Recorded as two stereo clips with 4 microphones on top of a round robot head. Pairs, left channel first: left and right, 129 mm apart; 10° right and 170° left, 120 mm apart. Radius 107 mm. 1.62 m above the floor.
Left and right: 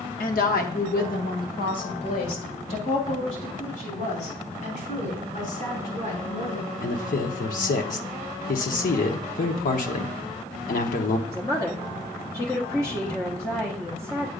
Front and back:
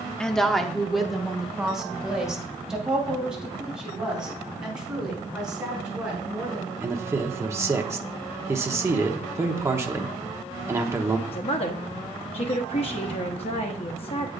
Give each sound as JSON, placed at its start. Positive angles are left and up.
{"t": 0.2, "sound": "a woman speaking", "azimuth_deg": 75, "distance_m": 0.6}
{"t": 6.8, "sound": "a man speaking", "azimuth_deg": 100, "distance_m": 0.9}
{"t": 11.3, "sound": "a woman speaking", "azimuth_deg": 20, "distance_m": 0.9}